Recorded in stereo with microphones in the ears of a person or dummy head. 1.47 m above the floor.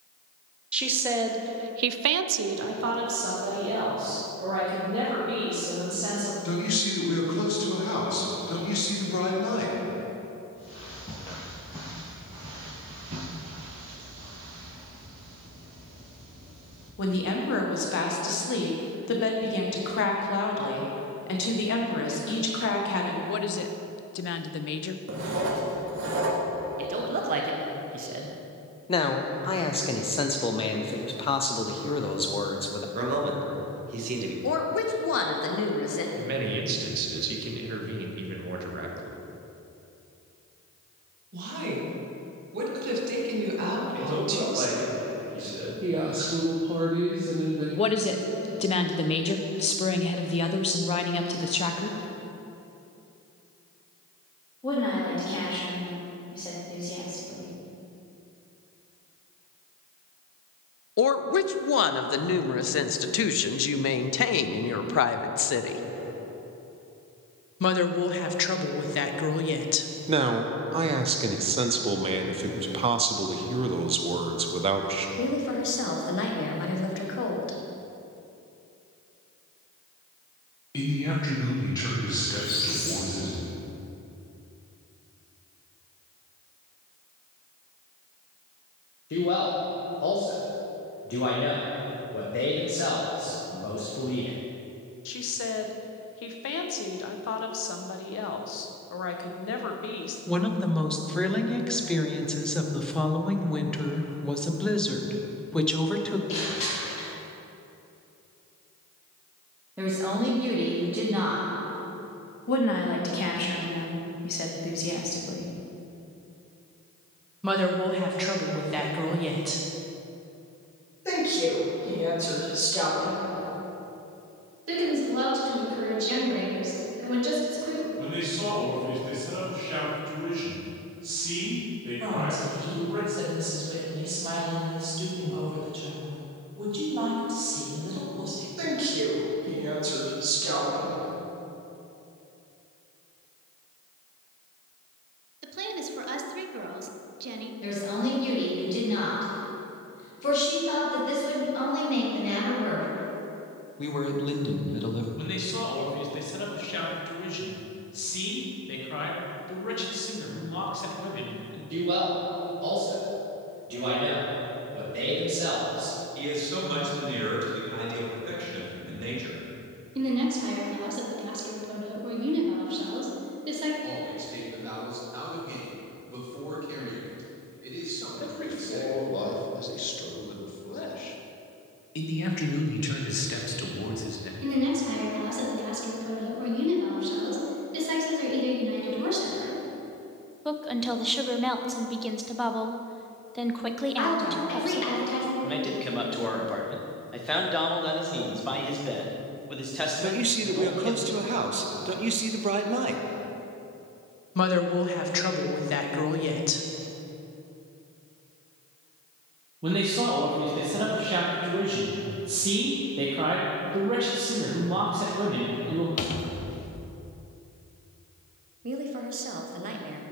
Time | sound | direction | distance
0.7 | a woman speaking | 5° right (ahead or behind) | 0.9 m
6.5 | a man speaking | 80° left | 1.6 m
10.6 | footsteps | 30° left (ahead or behind) | 1.9 m
17.0 | a woman speaking | 65° left (ahead or behind) | 1.2 m
23.3 | a woman speaking | 55° left (ahead or behind) | 0.5 m
25.1 | writing | 70° right (ahead or behind) | 2.0 m
26.8 | a man speaking | 50° right (ahead or behind) | 1.1 m
28.9 | a man speaking | 30° left (ahead or behind) | 0.6 m
33.0 | a man speaking | 40° right (ahead or behind) | 1.4 m
34.4 | a woman speaking | 70° left (ahead or behind) | 0.8 m
36.1 | a man speaking | 50° right (ahead or behind) | 1.2 m
41.3 | a woman speaking | 50° right (ahead or behind) | 2 m
43.9 | a man speaking | 75° right (ahead or behind) | 2.5 m
45.8 | a woman speaking | 30° right (ahead or behind) | 0.6 m
47.8 | a woman speaking | 30° left (ahead or behind) | 0.5 m
54.6 | a woman speaking | 20° left (ahead or behind) | 2 m
61.0 | a woman speaking | 75° left (ahead or behind) | 0.5 m
67.6 | a woman speaking | 65° left (ahead or behind) | 0.5 m
70.1 | a man speaking | 30° right (ahead or behind) | 0.5 m
75.2 | a woman speaking | 60° left (ahead or behind) | 1.1 m
80.7 | a man speaking | 20° left (ahead or behind) | 1.7 m
82.3 | a squeak | 50° left (ahead or behind) | 1.1 m
89.1 | a man speaking | 55° left (ahead or behind) | 1.0 m
95.0 | a woman speaking | 65° left (ahead or behind) | 0.8 m
100.3 | a woman speaking | 10° left (ahead or behind) | 0.8 m
106.3 | crushing | 40° left (ahead or behind) | 2.5 m
109.8 | a woman speaking | 10° right (ahead or behind) | 1.1 m
112.5 | a woman speaking | 50° left (ahead or behind) | 1.2 m
117.4 | a woman speaking | 5° right (ahead or behind) | 0.8 m
121.0 | a woman speaking | 20° left (ahead or behind) | 2.5 m
124.7 | a woman speaking | 80° right | 3 m
128.0 | a man speaking | 25° right (ahead or behind) | 3 m
132.0 | a woman speaking | 30° right (ahead or behind) | 2.5 m
138.6 | a woman speaking | 85° right | 1.8 m
145.4 | a woman speaking | 50° right (ahead or behind) | 0.9 m
147.6 | a woman speaking | 45° left (ahead or behind) | 2.5 m
153.8 | a man speaking | 40° left (ahead or behind) | 0.9 m
155.2 | a man speaking | 65° left (ahead or behind) | 1.8 m
161.7 | a man speaking | 45° right (ahead or behind) | 2.5 m
166.2 | a man speaking | 70° right (ahead or behind) | 2.5 m
169.9 | a woman speaking | 25° right (ahead or behind) | 1.2 m
173.8 | a man speaking | 10° right (ahead or behind) | 2.5 m
178.1 | a man speaking | 50° left (ahead or behind) | 1.4 m
181.9 | a man speaking | 60° left (ahead or behind) | 1.1 m
184.4 | a woman speaking | 65° right (ahead or behind) | 3 m
190.4 | a woman speaking | centre (ahead or behind) | 0.5 m
194.0 | a woman speaking | 60° left (ahead or behind) | 2 m
195.4 | a man speaking | centre (ahead or behind) | 1.1 m
200.0 | a man speaking | 40° right (ahead or behind) | 0.6 m
204.3 | a woman speaking | 70° left (ahead or behind) | 0.8 m
209.6 | a man speaking | 30° right (ahead or behind) | 0.8 m
216.0 | a cupboard door | 45° left (ahead or behind) | 0.7 m
218.6 | a woman speaking | 50° right (ahead or behind) | 0.9 m